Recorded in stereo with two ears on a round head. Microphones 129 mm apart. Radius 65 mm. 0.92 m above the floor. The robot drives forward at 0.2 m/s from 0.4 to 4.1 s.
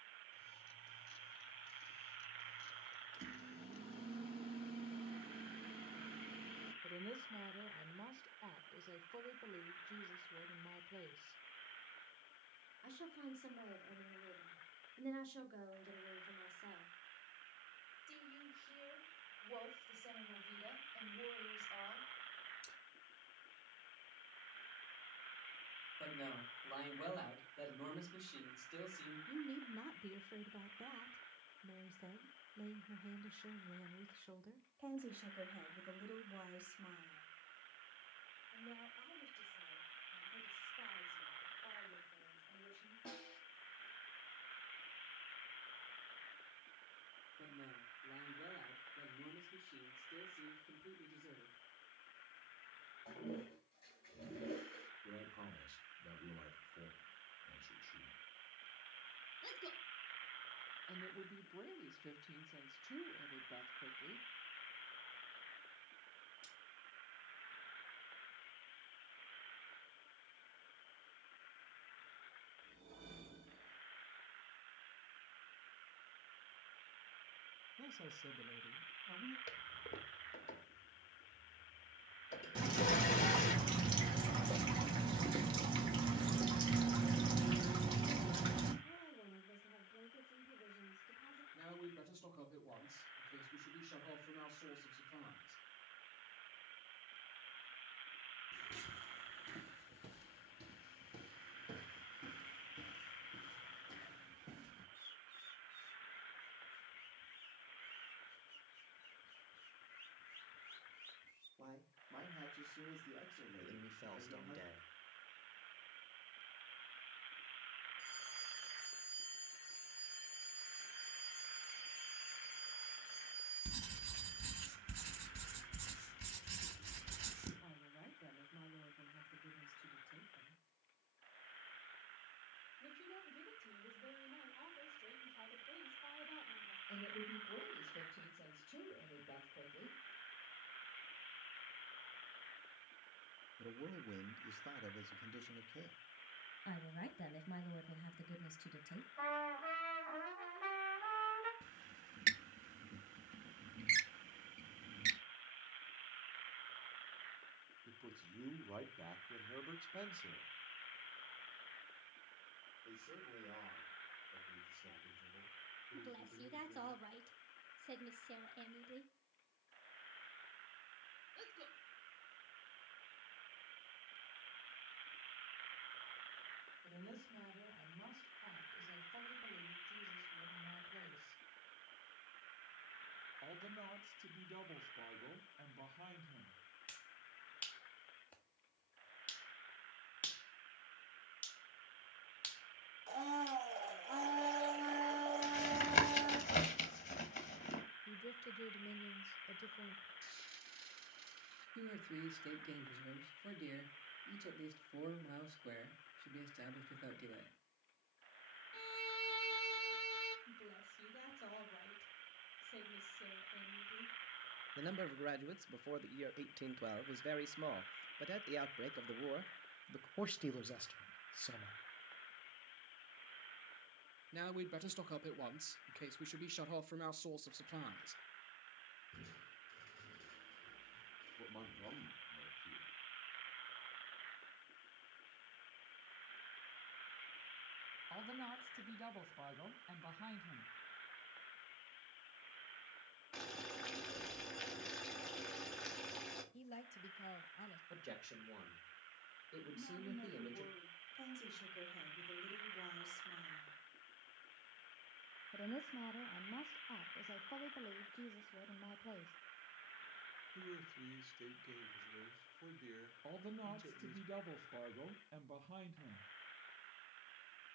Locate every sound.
3.1 s a microwave: 50° right (ahead or behind), 0.5 m; by 6.7 s 40° right (ahead or behind), 0.7 m
6.8 s a woman speaking: 30° right (ahead or behind), 0.8 m
12.8 s a woman speaking: 65° right (ahead or behind), 2.5 m
18.1 s a woman speaking: centre (ahead or behind), 5 m
22.6 s scissors: 10° left (ahead or behind), 4.5 m
26.0 s a man speaking: centre (ahead or behind), 4.5 m
29.3 s a woman speaking: 10° right (ahead or behind), 0.6 m
34.8 s a woman speaking: 10° right (ahead or behind), 1.8 m
38.5 s a woman speaking: 15° right (ahead or behind), 3.5 m
43.0 s a snare drum: 10° left (ahead or behind), 3 m
47.4 s a man speaking: 60° right (ahead or behind), 2.5 m
53.0 s a toilet flushing: 40° left (ahead or behind), 3 m
55.0 s a man speaking: 65° right (ahead or behind), 2 m
59.4 s a woman speaking: 30° left (ahead or behind), 1.6 m
60.9 s a woman speaking: centre (ahead or behind), 0.6 m
66.4 s cutlery clinking: 5° right (ahead or behind), 4.5 m
72.6 s a whoosh: 55° right (ahead or behind), 3 m
77.8 s a man speaking: 25° right (ahead or behind), 0.9 m
79.5 s a toilet flushing: 55° left (ahead or behind), 0.9 m
82.5 s dripping: 35° right (ahead or behind), 1.5 m
88.8 s a woman speaking: 20° left (ahead or behind), 1.2 m
91.5 s a man speaking: 5° left (ahead or behind), 4 m
98.5 s footsteps: 50° right (ahead or behind), 1.3 m; by 104.8 s 25° right (ahead or behind), 3.5 m
104.9 s a bird: 15° left (ahead or behind), 4 m
111.6 s a man speaking: 25° right (ahead or behind), 2.5 m
113.6 s a man speaking: 55° right (ahead or behind), 1.1 m
118.0 s a bell: 20° left (ahead or behind), 4 m
123.7 s writing: 45° right (ahead or behind), 1.4 m
127.6 s a woman speaking: 10° left (ahead or behind), 2 m
132.8 s a woman speaking: 5° left (ahead or behind), 3.5 m
136.9 s a woman speaking: 40° left (ahead or behind), 1.9 m
143.6 s a man speaking: 55° right (ahead or behind), 0.9 m
146.7 s a woman speaking: 60° left (ahead or behind), 0.9 m
149.2 s a trumpet: centre (ahead or behind), 4 m
151.6 s a squeak: 55° right (ahead or behind), 0.6 m
157.9 s a man speaking: 10° right (ahead or behind), 0.8 m
162.8 s a man speaking: 40° right (ahead or behind), 2.5 m
165.9 s a woman speaking: 40° right (ahead or behind), 1.2 m
171.3 s a woman speaking: 65° right (ahead or behind), 1.8 m
176.8 s a woman speaking: 45° right (ahead or behind), 4 m
183.4 s a man speaking: 55° right (ahead or behind), 1.3 m
186.9 s a finger snap: 10° left (ahead or behind), 1.4 m
193.1 s a blender: 55° right (ahead or behind), 2.5 m
195.4 s tapping: 50° left (ahead or behind), 1.3 m
198.1 s a woman speaking: 45° left (ahead or behind), 0.5 m
200.2 s frying: 40° right (ahead or behind), 4 m
201.8 s a man speaking: 70° right (ahead or behind), 1.6 m
208.7 s a violin: 40° left (ahead or behind), 0.9 m
210.5 s a woman speaking: 45° left (ahead or behind), 1.8 m
214.8 s a man speaking: 65° right (ahead or behind), 0.5 m
220.2 s a man speaking: 10° left (ahead or behind), 0.6 m
224.3 s a man speaking: 65° right (ahead or behind), 0.6 m
229.1 s crushing: 65° left (ahead or behind), 2 m
231.4 s a man speaking: 5° right (ahead or behind), 1.7 m
238.1 s a man speaking: 15° right (ahead or behind), 0.8 m
243.3 s boiling: 5° left (ahead or behind), 1.5 m
246.5 s a woman speaking: 45° left (ahead or behind), 0.6 m
247.9 s a man speaking: 55° right (ahead or behind), 1.3 m
249.7 s a woman speaking: 55° left (ahead or behind), 1.9 m
251.2 s a woman speaking: centre (ahead or behind), 3 m
255.5 s a woman speaking: 25° left (ahead or behind), 0.5 m
260.6 s a man speaking: 65° right (ahead or behind), 1.2 m
263.2 s a man speaking: 45° right (ahead or behind), 0.7 m